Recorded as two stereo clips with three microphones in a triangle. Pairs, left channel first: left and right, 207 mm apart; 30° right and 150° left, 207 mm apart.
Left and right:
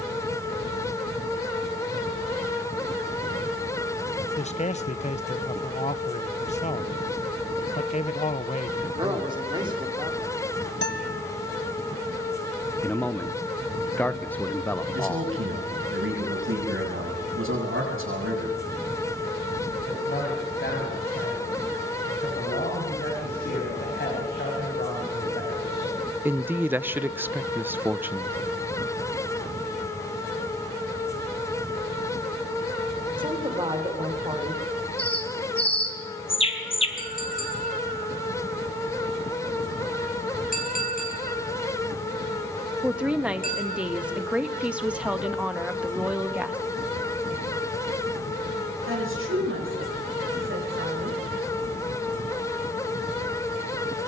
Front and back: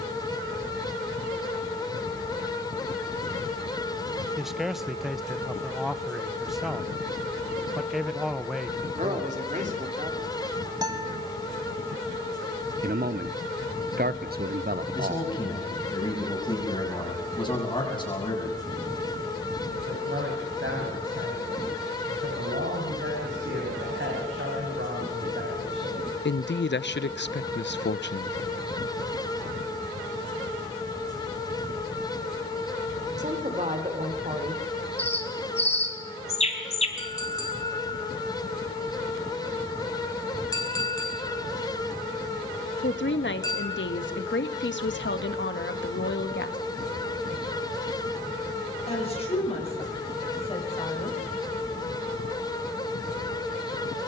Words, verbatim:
She scarcely tasted of her offering herself, but gave it all away to the girls. In a moment, darkness would envelop all. This is a key. The region of Lee River was on the Arkansas River. The flooding found the took a long deserted field with a head sharply drawn to the deck of the ship. Indeed, I should expect misfortune. Tim arrived at one party. For three nights and days, a great feast was held in honor of the royal guests. That is true, my son, said Simon.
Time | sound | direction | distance
4.4 | a man speaking | 65° left | 0.8 m
8.9 | a man speaking | 155° right | 4 m
10.8 | a guitar | 85° left | 1.5 m
12.8 | a man speaking | 170° left | 0.7 m
14.9 | a man speaking | 95° right | 6 m
19.9 | a man speaking | 125° left | 6 m
26.2 | a man speaking | 10° right | 0.6 m
33.2 | a woman speaking | 155° right | 3 m
35.0 | a bird | 30° left | 2.5 m
37.0 | a clink | 45° left | 8 m
42.8 | a woman speaking | 5° right | 1.6 m
48.9 | a woman speaking | 90° right | 5.5 m